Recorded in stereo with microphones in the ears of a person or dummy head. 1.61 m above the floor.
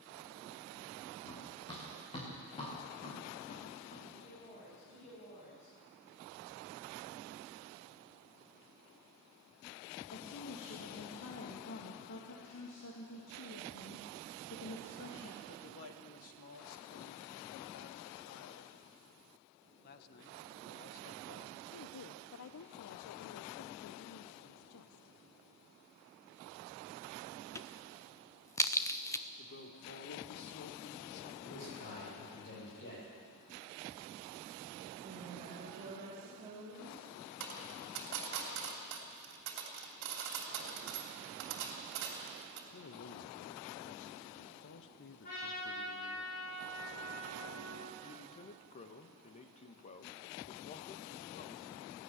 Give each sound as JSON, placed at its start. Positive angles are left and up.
{"t": 1.2, "sound": "running footsteps", "side_deg": 25, "distance_m": 6.5}
{"t": 4.1, "sound": "a man speaking", "side_deg": 35, "distance_m": 9.5}
{"t": 10.1, "sound": "a woman speaking", "side_deg": 65, "distance_m": 2.5}
{"t": 15.5, "sound": "a man speaking", "side_deg": 70, "distance_m": 2.5}
{"t": 19.8, "sound": "a man speaking", "side_deg": 50, "distance_m": 1.4}
{"t": 21.7, "sound": "a woman speaking", "side_deg": 75, "distance_m": 0.8}
{"t": 27.6, "sound": "a crack", "side_deg": 20, "distance_m": 0.5}
{"t": 29.4, "sound": "a woman speaking", "side_deg": 50, "distance_m": 4.0}
{"t": 31.4, "sound": "a man speaking", "side_deg": 50, "distance_m": 9.5}
{"t": 35.0, "sound": "a woman speaking", "side_deg": -15, "distance_m": 7.0}
{"t": 37.4, "sound": "a dropped coin", "side_deg": -50, "distance_m": 3.0}
{"t": 42.7, "sound": "a man speaking", "side_deg": 60, "distance_m": 1.0}
{"t": 45.2, "sound": "a trumpet", "side_deg": 45, "distance_m": 7.5}
{"t": 48.0, "sound": "a man speaking", "side_deg": 40, "distance_m": 1.5}